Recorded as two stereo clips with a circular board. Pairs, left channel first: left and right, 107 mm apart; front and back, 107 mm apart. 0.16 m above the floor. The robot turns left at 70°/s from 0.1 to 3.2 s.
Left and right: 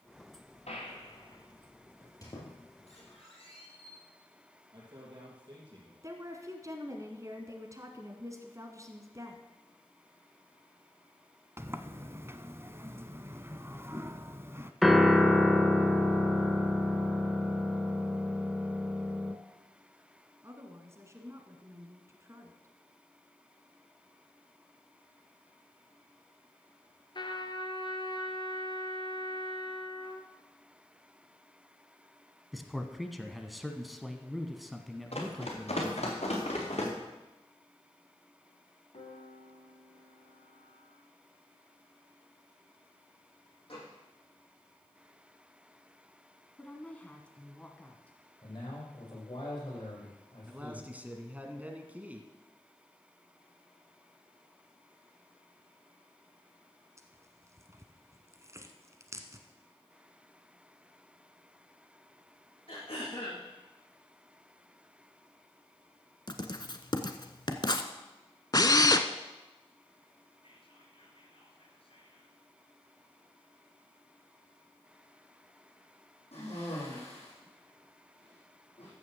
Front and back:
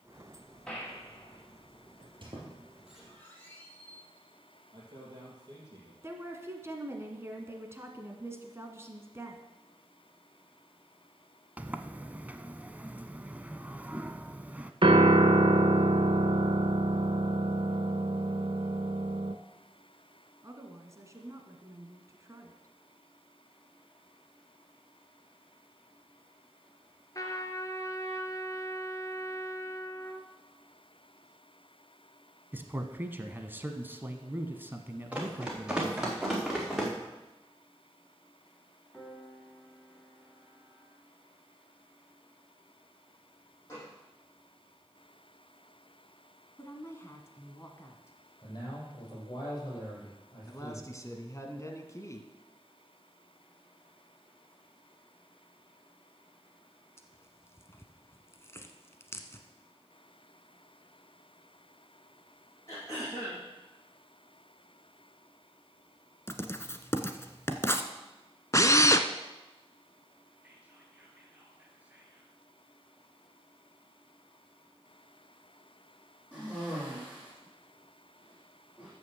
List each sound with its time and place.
0.7 s a gunshot: 80° left, 5.5 m; by 1.4 s 25° left, 5.5 m
2.0 s a squeak: 160° left, 3.5 m; by 4.0 s 75° left, 3.5 m
4.7 s a man speaking: 135° right, 5 m
6.0 s a woman speaking: 130° right, 1.5 m
11.6 s a sliding door: 125° right, 0.6 m
14.8 s a piano: straight behind, 0.7 m
20.4 s a woman speaking: 140° right, 1.7 m
27.1 s a trumpet: 50° left, 1.0 m
32.5 s a man speaking: straight behind, 1.0 m
35.1 s running footsteps: 105° left, 4 m; by 36.9 s 90° left, 6.5 m
38.9 s a piano: 75° left, 3.5 m
43.7 s a gunshot: 60° left, 7 m
46.6 s a woman speaking: 25° left, 1.5 m
48.4 s a man speaking: 50° left, 6 m
50.5 s a man speaking: 25° right, 1.4 m
57.0 s tearing paper: 50° right, 1.1 m
62.7 s throat clearing: 60° left, 7 m
66.3 s writing: 60° left, 0.9 m
68.5 s a drill: 50° left, 0.7 m
70.4 s whispering: 105° left, 3.5 m
76.3 s a cough: 85° left, 6.5 m